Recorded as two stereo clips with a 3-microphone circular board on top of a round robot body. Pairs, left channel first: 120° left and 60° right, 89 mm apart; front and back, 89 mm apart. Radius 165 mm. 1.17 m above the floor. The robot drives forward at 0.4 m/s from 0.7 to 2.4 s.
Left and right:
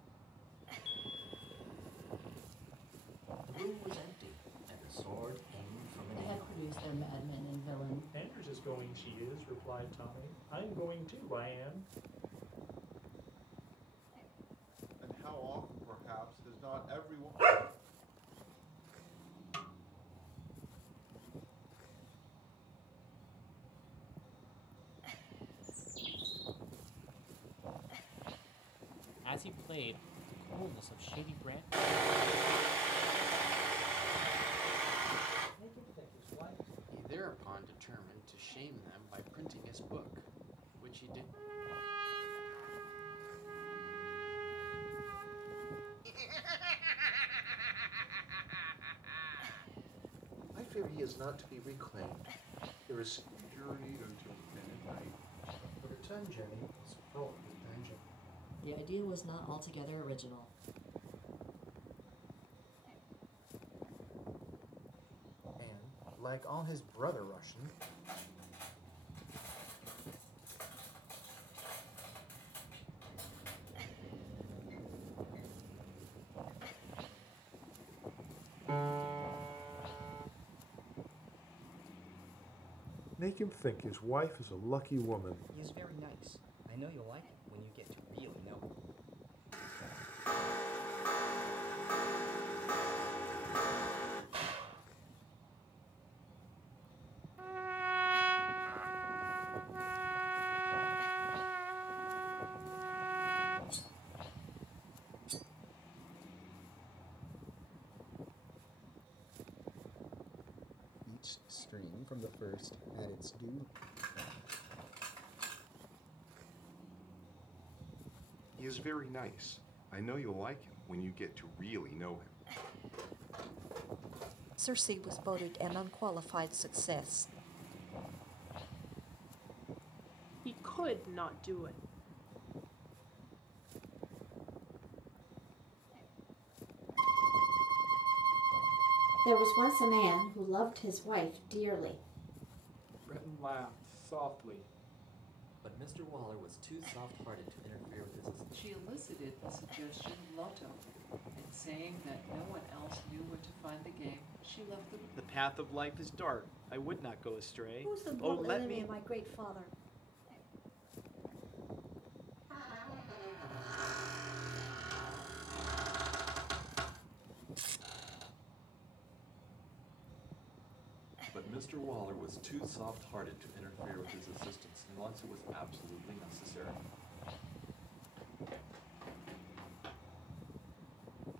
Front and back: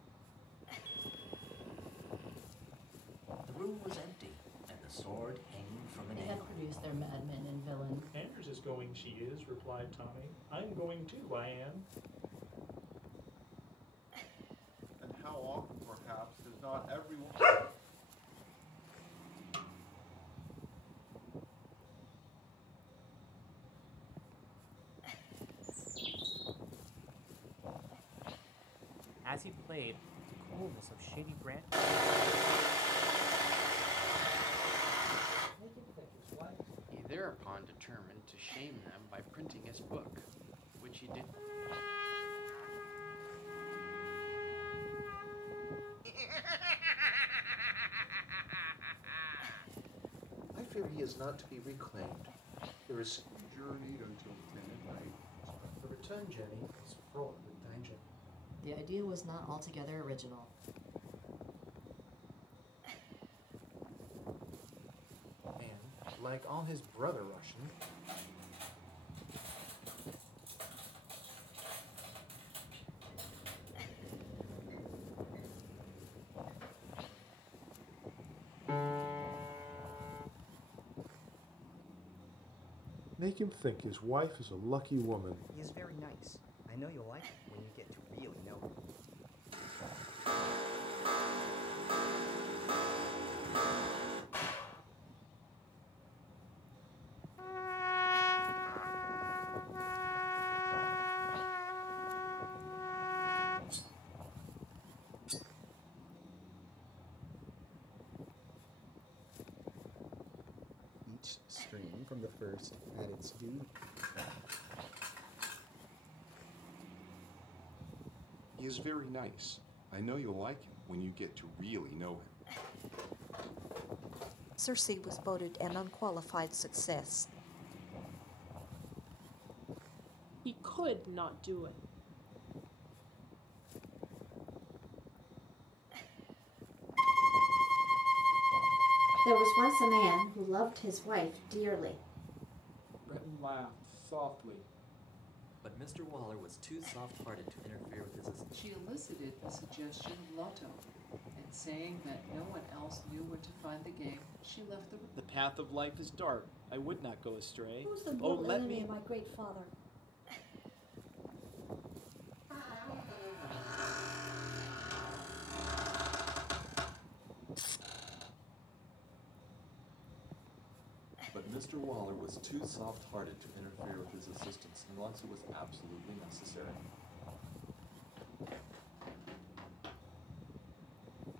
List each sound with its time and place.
0.8 s a chime: 115° left, 0.8 m; by 1.6 s 130° left, 0.9 m
3.5 s a man speaking: 90° right, 2.5 m
6.2 s a woman speaking: 155° left, 3.5 m
8.1 s a man speaking: 175° left, 2.5 m
15.0 s a man speaking: 115° right, 3 m
17.4 s a dog barking: 60° right, 1.5 m
19.5 s a snare drum: 165° right, 1.4 m
25.6 s a bird: 165° right, 4.5 m
29.2 s a man speaking: 120° left, 0.5 m
31.7 s sawing: 125° right, 2.0 m
35.6 s a man speaking: 135° left, 4.5 m
36.9 s a man speaking: 105° right, 1.1 m
41.3 s a trumpet: 110° right, 1.3 m
46.0 s laughter: 115° right, 0.7 m
50.5 s a man speaking: 120° right, 3.5 m
53.3 s a man speaking: 125° right, 1.9 m
55.8 s a man speaking: 170° left, 5 m
58.6 s a man speaking: 135° left, 1.5 m
65.6 s a man speaking: 160° left, 1.3 m
67.8 s cutlery clinking: 170° right, 2.5 m
72.7 s a sliding door: 70° right, 0.6 m
78.7 s a piano: 110° right, 1.1 m
83.2 s a man speaking: 175° left, 0.7 m
85.5 s a man speaking: 55° right, 0.9 m
89.5 s a chime: 165° right, 1.8 m
94.3 s a gunshot: 65° right, 1.1 m
97.4 s a trumpet: 10° right, 0.6 m
103.7 s cutlery clinking: 150° left, 2.5 m
105.3 s cutlery clinking: 95° right, 0.8 m
111.1 s a man speaking: 145° left, 0.8 m
113.8 s a dropped coin: 115° right, 0.7 m
118.6 s a man speaking: 165° right, 1.0 m
122.5 s running footsteps: 125° right, 2.5 m; by 124.3 s 95° right, 1.9 m
124.6 s a woman speaking: 40° right, 0.6 m
130.4 s a woman speaking: 160° right, 0.6 m
137.0 s a violin: 95° right, 0.9 m
139.2 s a woman speaking: 135° left, 4 m
143.1 s a man speaking: 155° right, 2 m
145.6 s a man speaking: 90° right, 1.8 m
148.5 s a woman speaking: 125° right, 3.5 m
155.2 s a man speaking: 160° right, 0.9 m
157.8 s a woman speaking: 155° right, 1.9 m
162.5 s a squeak: 115° right, 3 m
167.6 s tape being pulled: 40° right, 0.5 m
171.3 s a man speaking: 140° right, 1.8 m
178.2 s running footsteps: 100° right, 2.5 m; by 180.2 s 150° right, 3 m